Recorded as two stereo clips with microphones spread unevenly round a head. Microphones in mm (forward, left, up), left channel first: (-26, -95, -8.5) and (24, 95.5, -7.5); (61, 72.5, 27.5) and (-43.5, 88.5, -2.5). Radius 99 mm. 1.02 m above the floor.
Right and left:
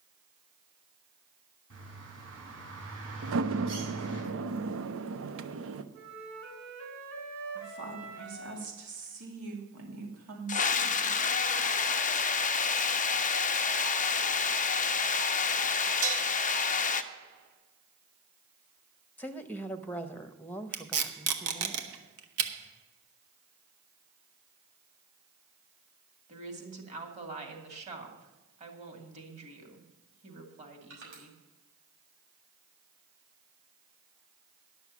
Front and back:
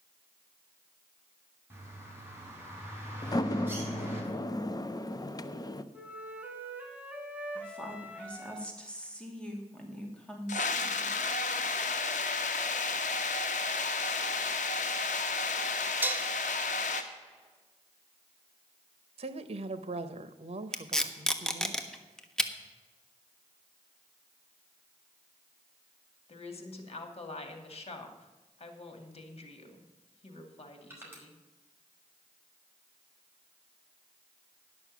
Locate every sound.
1.7 s a bird: 100° left, 5 m
3.2 s a door slam: 50° left, 0.9 m
5.9 s a flute: 90° left, 2.5 m
7.5 s a woman speaking: 75° left, 2.5 m
10.5 s a scream: 50° right, 0.8 m
16.0 s dishes clattering: 95° left, 1.6 m
19.2 s a woman speaking: 175° left, 0.8 m
20.7 s tape being pulled: 80° left, 1.4 m
26.3 s a woman speaking: 20° left, 2.5 m
30.9 s crushing: 100° left, 6 m